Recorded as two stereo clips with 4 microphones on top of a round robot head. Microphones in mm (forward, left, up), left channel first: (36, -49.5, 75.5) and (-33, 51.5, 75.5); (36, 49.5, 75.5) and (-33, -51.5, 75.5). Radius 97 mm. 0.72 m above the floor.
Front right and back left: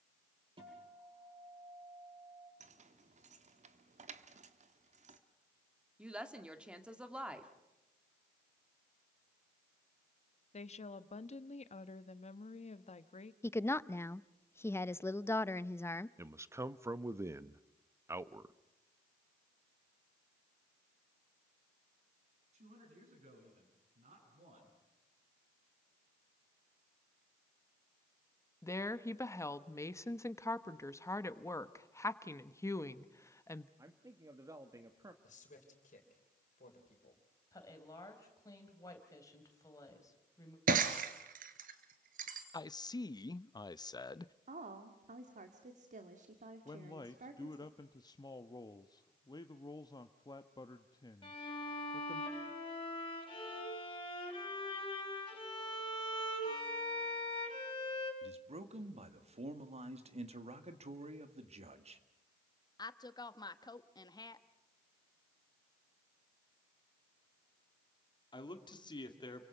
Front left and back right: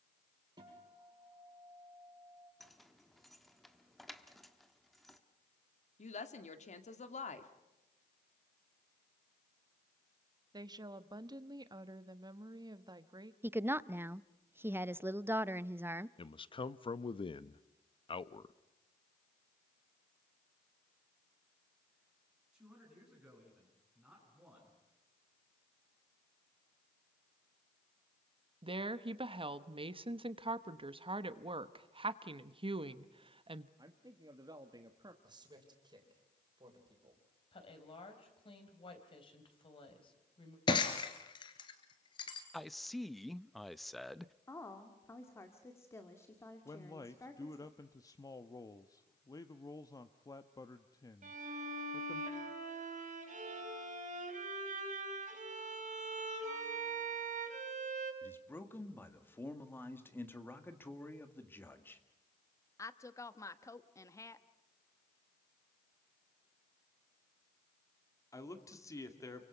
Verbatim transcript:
You lessen your chances of life. They shall abundantly utter the memory of thy great... He could not now. He had his little daughter in his arms. It must come from within, outward. Two hundred years ago even, not one. There he beheld masons and carpenters hard at work, hacking and hewing, and... I'm thinking of developing a purpose. A swift kick for the people. Cut a large, cleaned whitefish into fillets. Remove... I see, I said. Oh, Polly's heart stood still as she thought of When light, do it up into small rolls. Lay the rolls on flat buttered tins. Let them... is broken by the formalized interrogatory of the judge. I took off my coat and hat. I looked to see if there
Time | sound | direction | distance
0.6 | a guitar | 175° left | 6 m
2.6 | keys jangling | 145° left | 1.3 m
6.0 | a woman speaking | 45° left | 1.8 m
10.5 | a woman speaking | 70° right | 1.0 m
13.4 | a woman speaking | 85° right | 0.6 m
16.2 | a man speaking | 65° left | 0.8 m
22.5 | a man speaking | 150° left | 9.5 m
28.6 | a woman speaking | 115° right | 1.0 m
33.8 | a man speaking | 175° right | 1.3 m
35.2 | a man speaking | 70° right | 3.5 m
37.5 | a woman speaking | 10° left | 4 m
40.7 | breaking glass | 110° left | 1.4 m
42.5 | a man speaking | 35° right | 0.6 m
44.5 | a woman speaking | 125° left | 1.9 m
46.6 | a man speaking | straight ahead | 0.9 m
51.2 | a violin | 105° right | 5 m
58.2 | a man speaking | 125° left | 1.9 m
62.8 | a woman speaking | 5° right | 1.1 m
68.3 | a man speaking | 5° right | 2.5 m